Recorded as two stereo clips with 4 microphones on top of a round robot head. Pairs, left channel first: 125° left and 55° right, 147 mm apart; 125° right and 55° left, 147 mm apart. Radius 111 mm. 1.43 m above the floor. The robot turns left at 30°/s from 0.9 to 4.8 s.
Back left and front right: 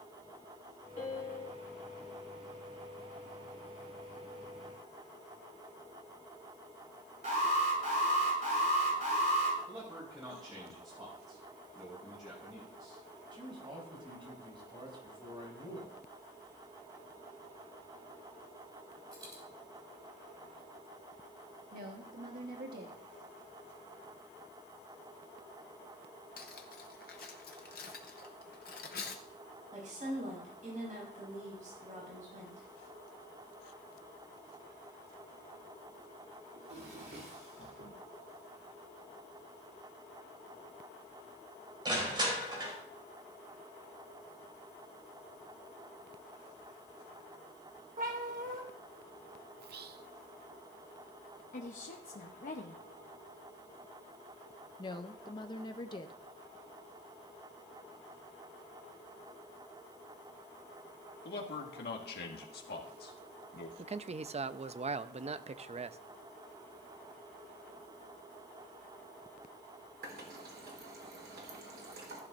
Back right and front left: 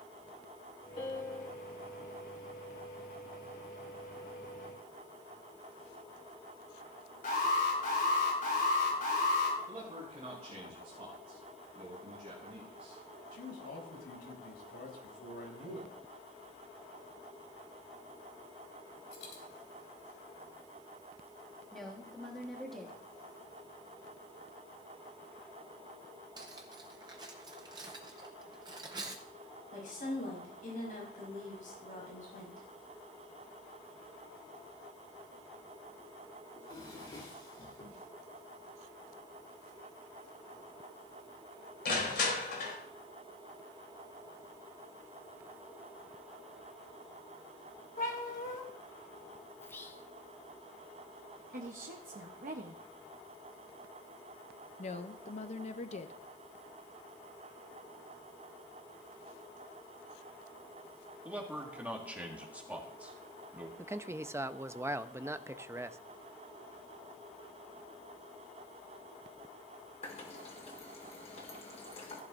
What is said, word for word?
The leopard cannot change its spots, nor can the Japanese. She was off with each of these parts before I knew it. No, the mother never did. Like sunlight, in and out the leaves the robins went. And his shirt's not ready. No, the mother never did. The leopard cannot change its spots. No. The country he saw was wild, but not picturesque.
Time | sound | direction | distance
1.0 | a piano | 175° left | 1.7 m
7.2 | an alarm | 95° right | 5.5 m
9.7 | a man speaking | 5° left | 5 m
13.3 | a man speaking | 110° right | 4.5 m
19.1 | a dropped coin | 115° right | 4 m
21.7 | a woman speaking | 35° right | 1.4 m
26.4 | cutlery clinking | 115° left | 0.6 m
29.7 | a woman speaking | 95° right | 5 m
36.5 | a drawer | 65° right | 3.5 m
41.9 | crushing | 115° right | 3.5 m
48.0 | a cat meowing | 90° right | 2 m
49.6 | whispering | 50° right | 0.7 m
51.5 | a woman speaking | 90° left | 0.9 m
54.8 | a woman speaking | 170° right | 0.7 m
61.2 | a man speaking | 135° left | 1.8 m
63.8 | a man speaking | 15° right | 0.5 m
70.0 | a running tap | 75° right | 1.4 m